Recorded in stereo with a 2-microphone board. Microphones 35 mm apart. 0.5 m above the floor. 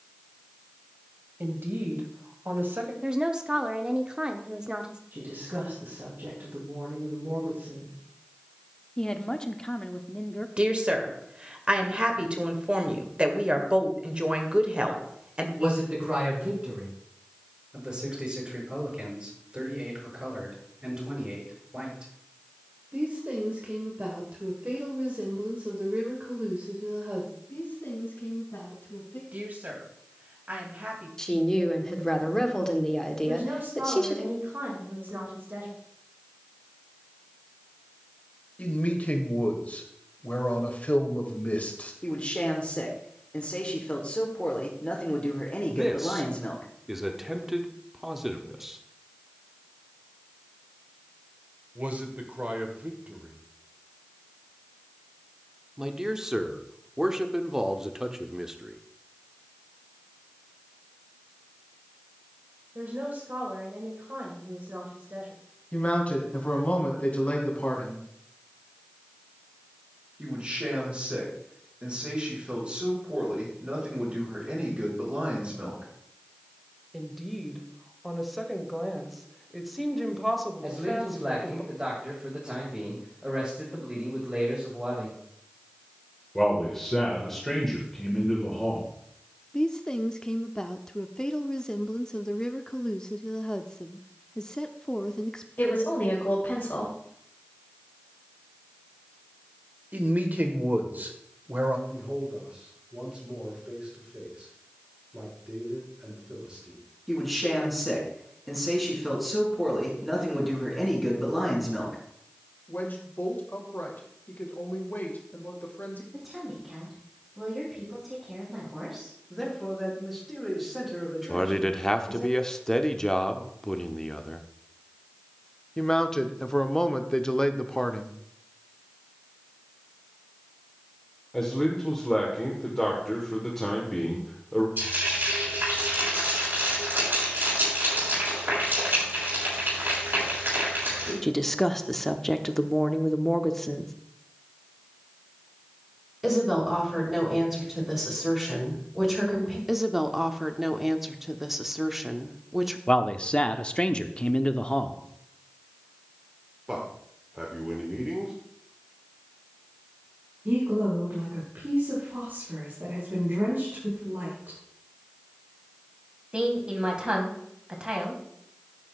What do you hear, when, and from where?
1.4 s a woman speaking: 75° right (ahead or behind), 2.5 m
3.0 s a woman speaking: 25° right (ahead or behind), 1.1 m
5.1 s a woman speaking: 70° right (ahead or behind), 3.5 m
9.0 s a woman speaking: 20° left (ahead or behind), 0.9 m
10.6 s a woman speaking: 35° right (ahead or behind), 1.8 m
15.6 s a man speaking: 40° right (ahead or behind), 5 m
17.7 s a man speaking: 30° right (ahead or behind), 7 m
22.9 s a woman speaking: 45° right (ahead or behind), 1.9 m
27.5 s a woman speaking: 70° left (ahead or behind), 4.5 m
29.3 s a woman speaking: 50° right (ahead or behind), 3.5 m
31.2 s a woman speaking: 15° left (ahead or behind), 1.5 m
33.3 s a woman speaking: 75° right (ahead or behind), 5.5 m
38.6 s a man speaking: 40° left (ahead or behind), 2 m
42.0 s a man speaking: 30° left (ahead or behind), 1.6 m
45.7 s a man speaking: 10° right (ahead or behind), 1.1 m
51.8 s a man speaking: 45° right (ahead or behind), 1.8 m
55.8 s a man speaking: 15° right (ahead or behind), 1.0 m
62.8 s a woman speaking: 60° right (ahead or behind), 2 m
65.7 s a man speaking: 40° left (ahead or behind), 3.5 m
70.2 s a man speaking: 35° right (ahead or behind), 6 m
76.9 s a woman speaking: centre (ahead or behind), 1.8 m
80.6 s a man speaking: 25° right (ahead or behind), 3 m
86.3 s a man speaking: 5° left (ahead or behind), 2 m
89.5 s a woman speaking: 20° left (ahead or behind), 0.7 m
95.6 s a woman speaking: 55° left (ahead or behind), 2.5 m
99.9 s a man speaking: 55° right (ahead or behind), 1.9 m
101.9 s a man speaking: 30° right (ahead or behind), 5.5 m
107.1 s a man speaking: centre (ahead or behind), 4.5 m
112.7 s a woman speaking: 55° left (ahead or behind), 2 m
116.1 s a woman speaking: 10° right (ahead or behind), 4 m
119.3 s a man speaking: 5° right (ahead or behind), 3.5 m
121.3 s a man speaking: 15° left (ahead or behind), 0.9 m
125.8 s a man speaking: 15° left (ahead or behind), 0.9 m
131.3 s a man speaking: 10° left (ahead or behind), 1.7 m
134.8 s frying: 70° right (ahead or behind), 7 m
141.2 s a woman speaking: 5° left (ahead or behind), 0.8 m
146.2 s a woman speaking: 5° right (ahead or behind), 5.5 m
149.7 s a woman speaking: 10° right (ahead or behind), 0.9 m
152.9 s a man speaking: 25° left (ahead or behind), 0.7 m
156.7 s a man speaking: 20° right (ahead or behind), 1.5 m
160.4 s a woman speaking: 70° right (ahead or behind), 5 m
166.3 s a woman speaking: 30° right (ahead or behind), 3 m